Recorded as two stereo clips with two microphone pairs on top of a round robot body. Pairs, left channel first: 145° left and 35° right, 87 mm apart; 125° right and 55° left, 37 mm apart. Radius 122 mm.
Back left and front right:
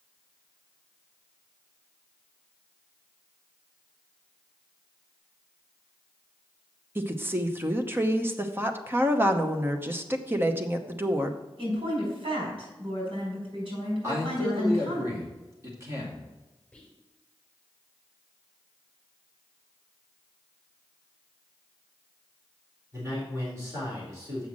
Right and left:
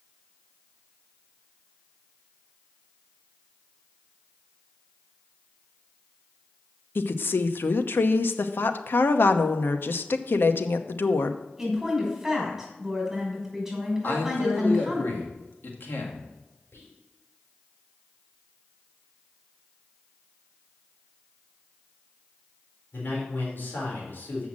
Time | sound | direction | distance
7.0 | a woman speaking | 105° right | 0.9 m
11.6 | a woman speaking | 25° right | 5.5 m
14.0 | a man speaking | 95° right | 2.5 m
16.7 | whispering | 130° right | 4 m
22.9 | a man speaking | 90° right | 3.5 m